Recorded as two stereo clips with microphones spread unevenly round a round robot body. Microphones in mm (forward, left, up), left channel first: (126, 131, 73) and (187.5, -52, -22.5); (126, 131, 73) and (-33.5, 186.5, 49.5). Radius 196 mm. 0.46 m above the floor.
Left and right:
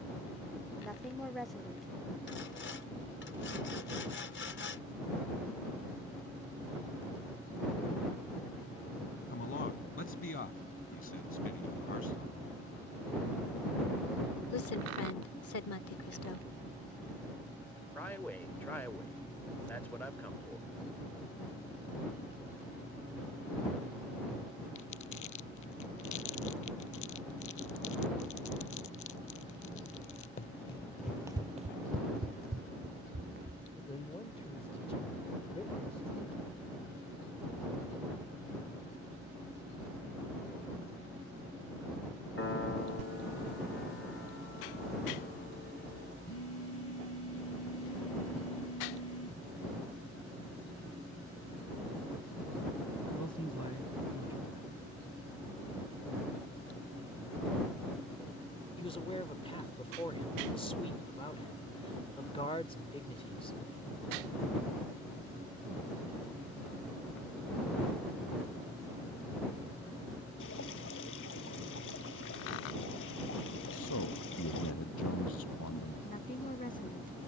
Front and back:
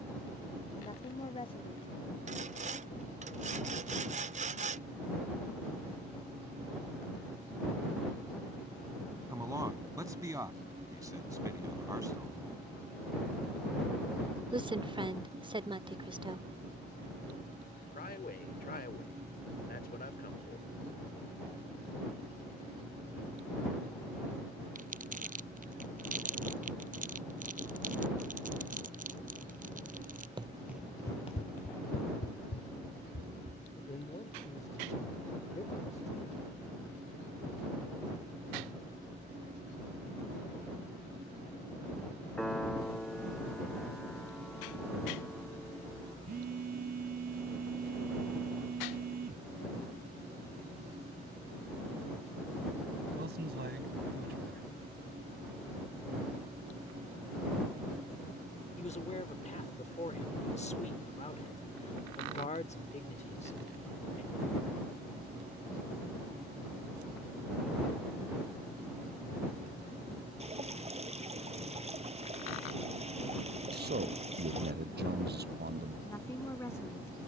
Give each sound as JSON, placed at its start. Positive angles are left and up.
{"t": 0.8, "sound": "a woman speaking", "azimuth_deg": -55}
{"t": 2.3, "sound": "sawing", "azimuth_deg": 165}
{"t": 9.3, "sound": "a man speaking", "azimuth_deg": 90}
{"t": 14.5, "sound": "a woman speaking", "azimuth_deg": 110}
{"t": 17.9, "sound": "a man speaking", "azimuth_deg": 10}
{"t": 24.8, "sound": "crumpling", "azimuth_deg": 120}
{"t": 30.4, "sound": "running footsteps", "azimuth_deg": 95}
{"t": 33.8, "sound": "a man speaking", "azimuth_deg": 30}
{"t": 42.4, "sound": "a piano", "azimuth_deg": 70}
{"t": 46.3, "sound": "a phone buzzing", "azimuth_deg": 170}
{"t": 53.1, "sound": "a man speaking", "azimuth_deg": -170}
{"t": 58.8, "sound": "a man speaking", "azimuth_deg": 30}
{"t": 70.4, "sound": "dripping", "azimuth_deg": 110}
{"t": 73.7, "sound": "a man speaking", "azimuth_deg": 145}
{"t": 76.0, "sound": "a woman speaking", "azimuth_deg": 55}